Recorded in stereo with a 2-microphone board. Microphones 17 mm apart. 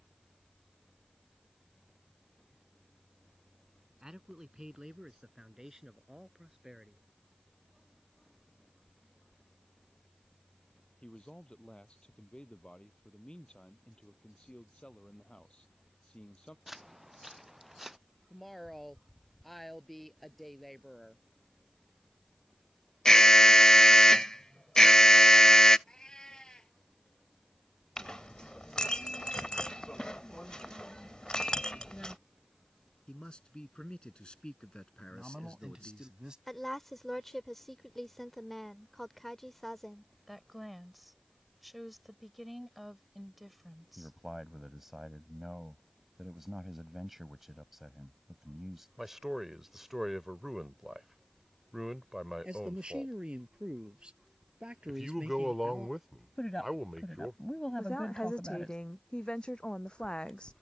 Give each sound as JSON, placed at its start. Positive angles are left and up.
{"t": 4.0, "sound": "a man speaking", "side_deg": -40}
{"t": 11.0, "sound": "a man speaking", "side_deg": 75}
{"t": 16.7, "sound": "footsteps", "side_deg": -20}
{"t": 18.3, "sound": "a woman speaking", "side_deg": 10}
{"t": 23.1, "sound": "an alarm", "side_deg": 45}
{"t": 25.9, "sound": "a cat meowing", "side_deg": 50}
{"t": 28.0, "sound": "a clink", "side_deg": 55}
{"t": 33.1, "sound": "a man speaking", "side_deg": 65}
{"t": 35.1, "sound": "a man speaking", "side_deg": -55}
{"t": 36.5, "sound": "a woman speaking", "side_deg": 15}
{"t": 40.3, "sound": "a woman speaking", "side_deg": 0}
{"t": 44.0, "sound": "a man speaking", "side_deg": -20}
{"t": 49.0, "sound": "a man speaking", "side_deg": -25}
{"t": 52.5, "sound": "a man speaking", "side_deg": -80}
{"t": 54.9, "sound": "a man speaking", "side_deg": -15}
{"t": 56.4, "sound": "a woman speaking", "side_deg": 35}
{"t": 57.8, "sound": "a woman speaking", "side_deg": 75}